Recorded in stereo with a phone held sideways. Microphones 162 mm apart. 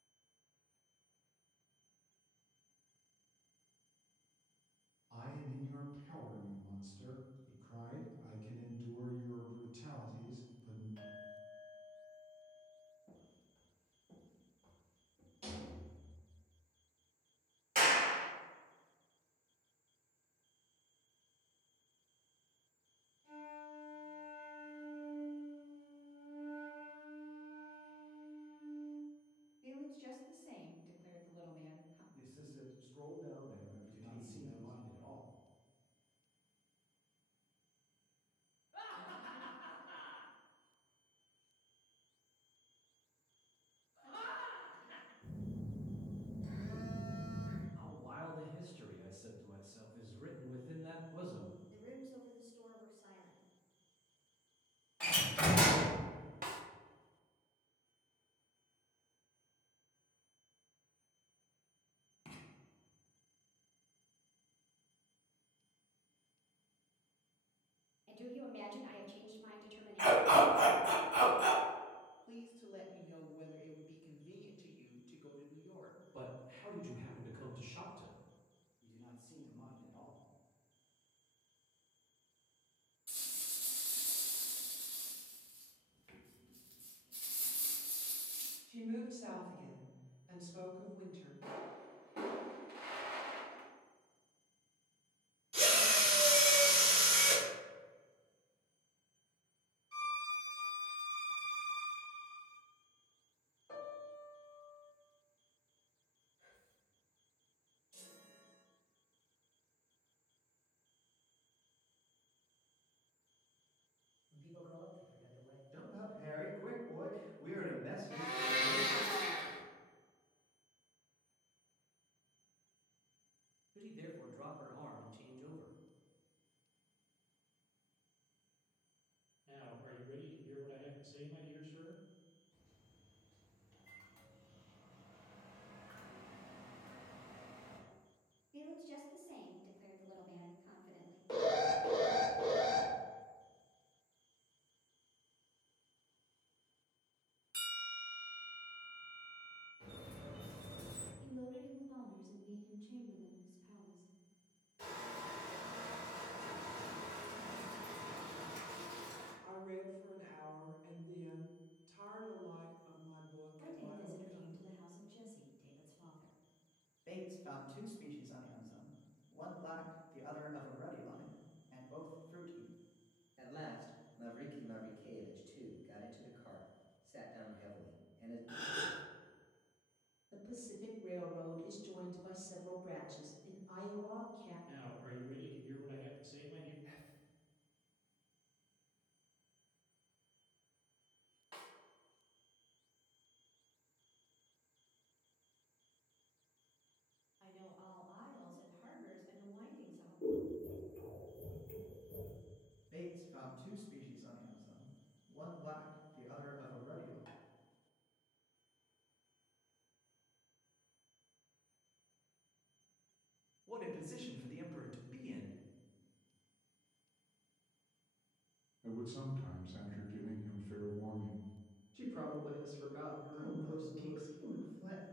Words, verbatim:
"I am in your power, you monster," he cried. "I can endure your brutalities, but..." "Feeling's just the same," declared the little man. Come. The assistant scrolled down there and did not seem to mind it at all. How wild a history, I said to myself, is written within that bosom. The rooms over the store were silent. And do you imagine I have changed my determination? Please to let me know whether it would be convenient to you to go to New York. But how did you happen to come to Shopton? You do not seem to mind at all. She moved south again and spoke of winter. People grow up, they forget the way. Jump up, Harry. Quick, boy. We're in a mess here. Could he therefore drop her arm and change over? Now, are you ready to hear what I have to say, my dear sir? "Feeling's just the same," declared the little man confidently. He loaded him with honors and made him chamberlain of his palace. I read for an hour and then, tired alike of my book One day a visitor came to the house of Jesse, David's father. Bates found two species on Amazon, one black, the other of a ruddy line, and both fruity. At last, Mavriki Mavrikevich, too, got into the cart, sat down heavily, and it... The Pacific Railroad is joined by several branches in Iowa, Cap... Now, are you ready to hear what I have to say, my dear? I know all aisles and harbors and the windings of... Bates found two species on Amazon, one black, the other of a ruddy line. What a position for the Emperor to be in! I would sometimes, after giving him fair warning. She probably has forgotten her own first book.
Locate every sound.
5.1 s a man speaking: 80° right, 1.9 m
11.0 s a clink: 55° right (ahead or behind), 1.6 m
13.1 s footsteps: 15° left (ahead or behind), 1.7 m; by 15.3 s 45° right (ahead or behind), 1.9 m
15.4 s a rattle: 40° right (ahead or behind), 0.8 m
17.8 s a clap: 60° right (ahead or behind), 0.9 m
23.2 s a flute: 60° right (ahead or behind), 1.5 m
29.6 s a woman speaking: 70° right (ahead or behind), 1.3 m
32.1 s a man speaking: 20° right (ahead or behind), 0.7 m
33.8 s a man speaking: 60° right (ahead or behind), 1.1 m
38.7 s laughter: 80° left, 0.8 m
45.2 s a phone buzzing: 40° left (ahead or behind), 1.1 m
47.8 s a man speaking: 40° right (ahead or behind), 0.5 m
51.7 s a woman speaking: 85° right, 1.7 m
55.0 s a door slam: 10° left (ahead or behind), 1.0 m
56.4 s a snare drum: 60° right (ahead or behind), 0.5 m
62.2 s writing: 35° left (ahead or behind), 0.6 m
68.1 s a woman speaking: 45° right (ahead or behind), 0.5 m
70.0 s a dog barking: 50° right (ahead or behind), 1.3 m
72.3 s a woman speaking: 50° left (ahead or behind), 0.5 m
76.1 s a man speaking: 65° right (ahead or behind), 1.3 m
78.8 s a man speaking: 25° left (ahead or behind), 0.7 m
83.1 s a rattle: 35° right (ahead or behind), 0.8 m
88.7 s a woman speaking: 75° right (ahead or behind), 1.9 m
91.4 s a pop: 85° right, 0.8 m
95.5 s a drill: 35° right (ahead or behind), 0.6 m
99.9 s a violin: 30° left (ahead or behind), 0.5 m
103.7 s a piano: 20° left (ahead or behind), 1.2 m
106.4 s whispering: 50° right (ahead or behind), 1.3 m
107.9 s a chime: 80° right, 1.2 m
114.3 s a man speaking: 75° right (ahead or behind), 1.7 m
115.7 s a man speaking: 20° right (ahead or behind), 1.1 m
118.1 s a blender: 60° right (ahead or behind), 1.3 m
123.8 s a man speaking: 60° right (ahead or behind), 0.5 m
129.5 s a man speaking: 55° right (ahead or behind), 1.5 m
132.5 s a microwave: 20° right (ahead or behind), 0.8 m
138.5 s a woman speaking: 65° right (ahead or behind), 1.0 m
141.3 s an alarm: 25° left (ahead or behind), 0.6 m
147.5 s a bell: 75° right (ahead or behind), 1.0 m
149.8 s a squeak: 60° right (ahead or behind), 1.8 m
151.2 s a woman speaking: 80° right, 1.8 m
154.8 s crushing: 80° right, 1.7 m
159.4 s a woman speaking: 55° right (ahead or behind), 0.7 m
163.6 s a woman speaking: 65° right (ahead or behind), 1.9 m
167.1 s a man speaking: 55° left (ahead or behind), 0.8 m
173.4 s a man speaking: 80° right, 1.1 m
178.5 s a gasp: 10° left (ahead or behind), 0.7 m
180.3 s a woman speaking: 85° right, 1.2 m
184.7 s a man speaking: 60° right (ahead or behind), 0.8 m
186.8 s whispering: 45° right (ahead or behind), 0.7 m
191.5 s a snare drum: 35° right (ahead or behind), 1.5 m
197.4 s a woman speaking: 20° right (ahead or behind), 0.9 m
200.2 s scissors: 70° left (ahead or behind), 0.6 m
202.9 s a man speaking: 60° right (ahead or behind), 2.0 m
207.3 s tapping: 25° left (ahead or behind), 0.5 m
213.7 s a man speaking: 5° right (ahead or behind), 0.6 m
218.8 s a man speaking: 85° right, 1.1 m
221.9 s a woman speaking: 35° right (ahead or behind), 0.9 m
223.3 s a woman speaking: 65° right (ahead or behind), 1.4 m